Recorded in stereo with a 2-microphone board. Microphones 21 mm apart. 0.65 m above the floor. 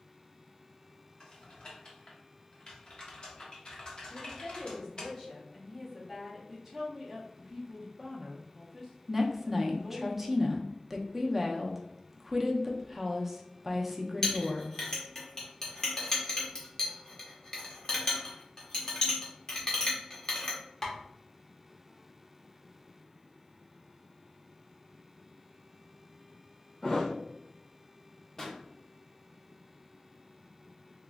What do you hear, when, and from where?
1.2 s typing on a keyboard: 45° left (ahead or behind), 1.0 m
4.1 s a woman speaking: 20° left (ahead or behind), 1.8 m
6.5 s a woman speaking: 5° right (ahead or behind), 0.6 m
9.1 s a woman speaking: 10° right (ahead or behind), 0.6 m
14.2 s a clink: 35° left (ahead or behind), 1.2 m
20.8 s tapping: 30° left (ahead or behind), 0.9 m
26.8 s a thud: 25° left (ahead or behind), 1.7 m
28.4 s a pop: 25° left (ahead or behind), 0.9 m